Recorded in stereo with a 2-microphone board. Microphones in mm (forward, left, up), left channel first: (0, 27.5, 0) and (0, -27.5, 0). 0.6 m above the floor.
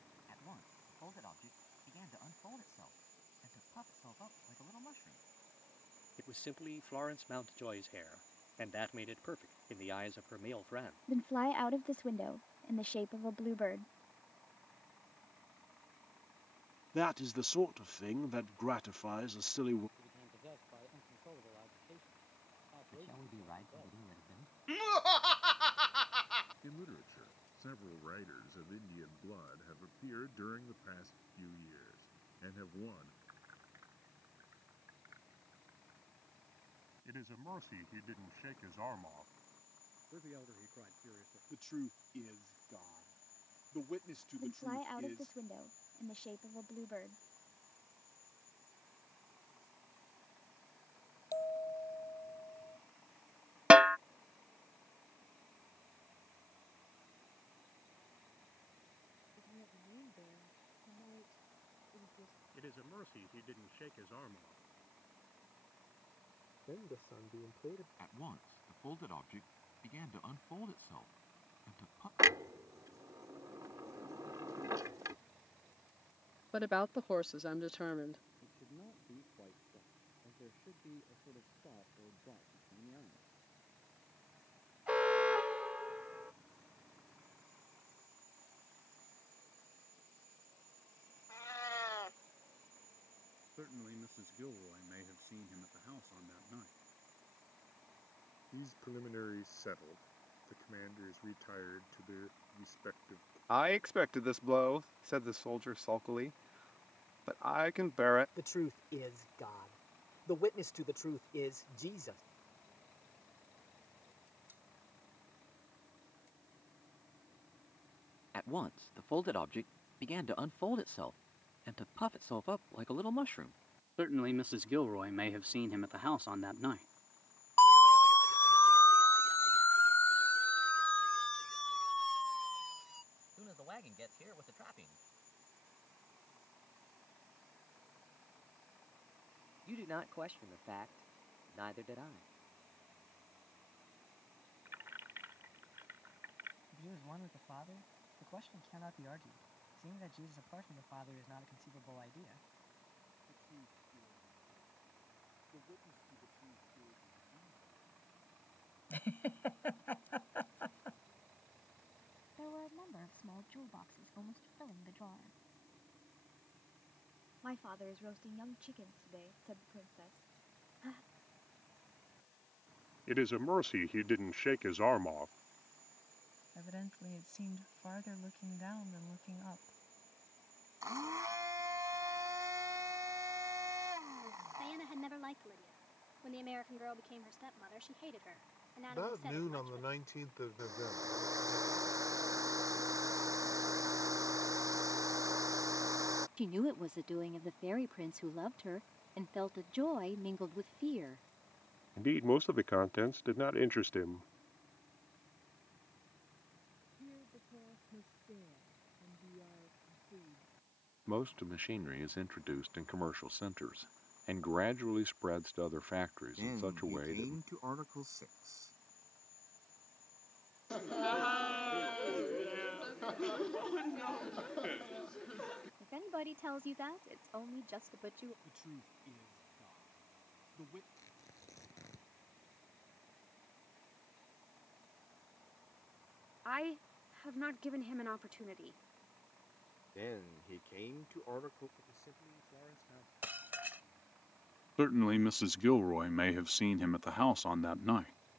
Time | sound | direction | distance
0.3 | a man speaking | 55° left (ahead or behind) | ?
6.2 | a man speaking | 30° left (ahead or behind) | ?
11.1 | a woman speaking | 25° left (ahead or behind) | ?
16.9 | a man speaking | 5° right (ahead or behind) | ?
20.0 | a man speaking | 20° right (ahead or behind) | ?
22.9 | a man speaking | 30° left (ahead or behind) | ?
24.7 | laughter | 5° left (ahead or behind) | ?
26.6 | a man speaking | 75° left (ahead or behind) | ?
33.2 | keys jangling | 65° right (ahead or behind) | ?
37.0 | a man speaking | 70° right (ahead or behind) | ?
40.1 | a man speaking | 35° right (ahead or behind) | ?
41.5 | a man speaking | 5° left (ahead or behind) | ?
44.4 | a woman speaking | 15° left (ahead or behind) | ?
51.3 | a bell | 80° left | ?
53.7 | a snare drum | 25° right (ahead or behind) | ?
59.4 | a woman speaking | 75° left (ahead or behind) | ?
62.5 | a man speaking | 30° left (ahead or behind) | ?
66.7 | a man speaking | 45° left (ahead or behind) | ?
68.0 | a man speaking | 30° left (ahead or behind) | ?
72.2 | a clunk | 80° right | ?
76.5 | a woman speaking | 10° right (ahead or behind) | ?
78.4 | a man speaking | 25° left (ahead or behind) | ?
84.9 | an alarm | 25° right (ahead or behind) | ?
91.3 | a cat meowing | 70° left (ahead or behind) | ?
93.6 | a man speaking | 50° right (ahead or behind) | ?
98.5 | a man speaking | 85° left | ?
103.5 | a man speaking | 15° right (ahead or behind) | ?
108.4 | a man speaking | 65° left (ahead or behind) | ?
114.5 | cutlery clinking | 40° right (ahead or behind) | ?
118.3 | a man speaking | 30° left (ahead or behind) | ?
124.0 | a man speaking | 25° right (ahead or behind) | ?
127.6 | a siren | 50° left (ahead or behind) | ?
133.4 | a man speaking | 10° right (ahead or behind) | ?
139.7 | a man speaking | 25° right (ahead or behind) | ?
144.7 | keys jangling | 50° right (ahead or behind) | ?
146.7 | a man speaking | centre (ahead or behind) | ?
153.3 | a man speaking | 40° right (ahead or behind) | ?
158.9 | a giggle | 40° left (ahead or behind) | ?
162.4 | a woman speaking | 30° left (ahead or behind) | ?
167.4 | a woman speaking | 20° right (ahead or behind) | ?
173.1 | a man speaking | 10° left (ahead or behind) | ?
176.6 | a woman speaking | 10° left (ahead or behind) | ?
180.8 | a blender | 80° right | ?
184.6 | a woman speaking | 20° right (ahead or behind) | ?
188.9 | a man speaking | 65° left (ahead or behind) | ?
190.6 | a hair dryer | 85° right | ?
196.4 | a woman speaking | 20° right (ahead or behind) | ?
202.0 | a man speaking | 40° left (ahead or behind) | ?
207.0 | a woman speaking | 15° right (ahead or behind) | ?
211.1 | a man speaking | 30° right (ahead or behind) | ?
216.4 | a man speaking | 75° right (ahead or behind) | ?
220.7 | laughter | 15° left (ahead or behind) | ?
225.8 | a woman speaking | 40° right (ahead or behind) | ?
228.4 | a man speaking | 15° right (ahead or behind) | ?
231.0 | tearing paper | 75° left (ahead or behind) | ?
236.4 | a woman speaking | 20° right (ahead or behind) | ?
239.9 | a man speaking | 45° left (ahead or behind) | ?
241.8 | a man speaking | 65° left (ahead or behind) | ?
243.2 | dishes clattering | 40° right (ahead or behind) | ?
244.8 | a man speaking | 5° right (ahead or behind) | ?